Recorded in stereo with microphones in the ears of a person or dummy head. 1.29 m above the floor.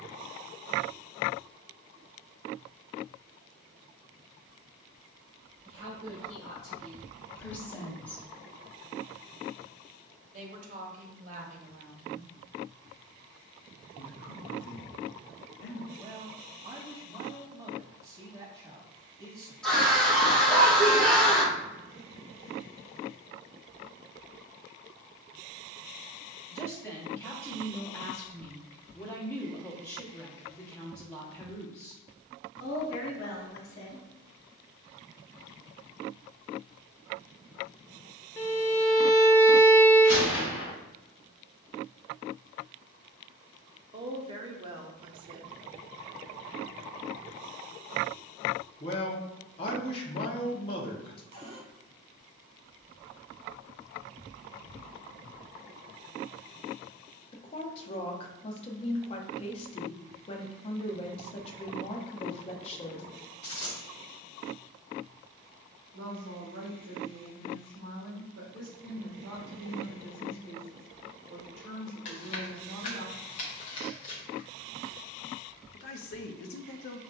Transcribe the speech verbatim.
How good he ought to be. Chris Simmons. They were talking, laughing around him. Well, I wish my own mother could see that child. It's... Just then, Captain Nemo asked me what I knew about the shipwreck of the Count of La Pérouse. Oh, very well, I said. Oh, very well, I said. Well, I wish my old mother could... The quartz rock must have been quite pasty when it underwent such remarkable flexures. That's all right, said the avian, smiling, but this thing has got to be on a business basis, or the terms of the deal will not allow... Did I say, isn't that a...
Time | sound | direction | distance
5.7 | a woman speaking | 35° right (ahead or behind) | 2.0 m
7.4 | a woman speaking | 10° left (ahead or behind) | 1.5 m
10.3 | a woman speaking | 55° right (ahead or behind) | 1.0 m
14.0 | a man speaking | 65° left (ahead or behind) | 0.9 m
16.0 | a man speaking | 30° right (ahead or behind) | 1.2 m
19.6 | a scream | 10° left (ahead or behind) | 1.0 m
26.5 | a woman speaking | 10° left (ahead or behind) | 1.1 m
32.6 | a woman speaking | 65° left (ahead or behind) | 1.4 m
38.4 | a violin | 10° left (ahead or behind) | 0.5 m
40.0 | a gunshot | 20° right (ahead or behind) | 1.0 m
43.9 | a woman speaking | 30° right (ahead or behind) | 0.6 m
48.8 | a man speaking | 30° left (ahead or behind) | 0.6 m
51.3 | a cupboard door | 35° right (ahead or behind) | 1.9 m
57.3 | a woman speaking | 35° left (ahead or behind) | 0.8 m
63.4 | a dropped coin | 30° left (ahead or behind) | 1.1 m
65.9 | a woman speaking | 55° right (ahead or behind) | 1.9 m
72.0 | chewing | 40° left (ahead or behind) | 1.0 m
75.7 | a man speaking | 55° left (ahead or behind) | 0.5 m